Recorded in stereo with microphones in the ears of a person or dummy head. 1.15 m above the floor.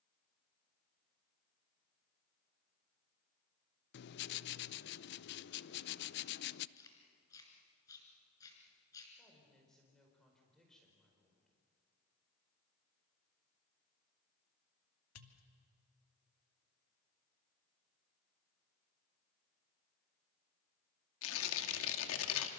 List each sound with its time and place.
3.9 s writing: 55° left (ahead or behind), 0.7 m
6.8 s chewing: 20° left (ahead or behind), 4 m
9.2 s a woman speaking: 5° left (ahead or behind), 4.5 m
15.2 s a pop: 75° left (ahead or behind), 1.6 m
21.2 s tearing paper: 75° left (ahead or behind), 2.0 m